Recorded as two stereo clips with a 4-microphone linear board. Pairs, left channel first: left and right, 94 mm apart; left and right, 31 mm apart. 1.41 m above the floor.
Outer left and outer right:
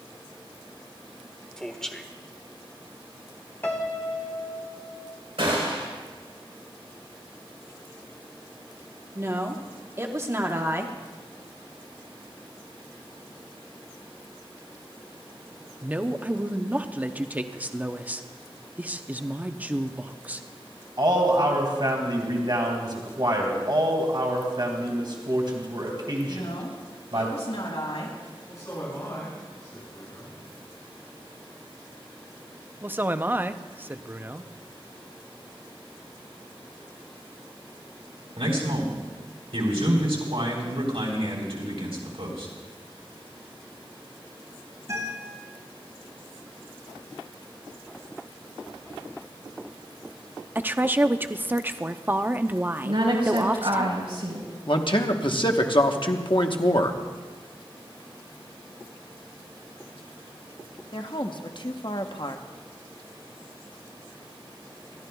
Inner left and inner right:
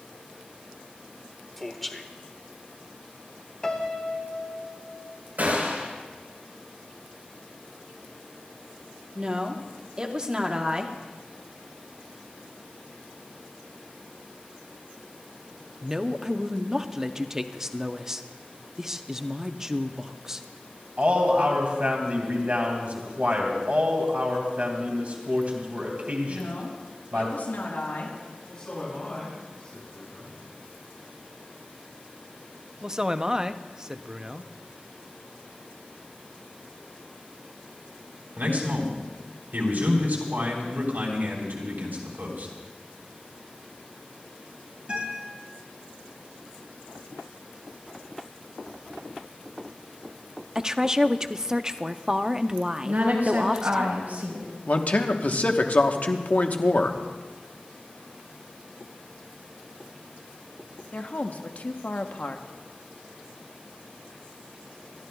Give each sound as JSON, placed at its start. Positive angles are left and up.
{"t": 1.6, "sound": "a man speaking", "side_deg": 5, "distance_m": 1.4}
{"t": 3.6, "sound": "a piano", "side_deg": 20, "distance_m": 1.3}
{"t": 5.4, "sound": "a gunshot", "side_deg": -80, "distance_m": 4.0}
{"t": 9.2, "sound": "a woman speaking", "side_deg": -25, "distance_m": 1.1}
{"t": 15.8, "sound": "a woman speaking", "side_deg": -15, "distance_m": 0.7}
{"t": 21.0, "sound": "a man speaking", "side_deg": -50, "distance_m": 2.0}
{"t": 26.3, "sound": "a woman speaking", "side_deg": 85, "distance_m": 5.5}
{"t": 28.5, "sound": "a man speaking", "side_deg": 35, "distance_m": 7.0}
{"t": 32.8, "sound": "a man speaking", "side_deg": -20, "distance_m": 0.6}
{"t": 38.4, "sound": "a man speaking", "side_deg": -80, "distance_m": 3.5}
{"t": 44.9, "sound": "a guitar", "side_deg": -40, "distance_m": 6.0}
{"t": 50.5, "sound": "a woman speaking", "side_deg": -20, "distance_m": 0.5}
{"t": 52.8, "sound": "a woman speaking", "side_deg": -75, "distance_m": 4.0}
{"t": 54.7, "sound": "a man speaking", "side_deg": 60, "distance_m": 1.1}
{"t": 60.9, "sound": "a woman speaking", "side_deg": 55, "distance_m": 0.9}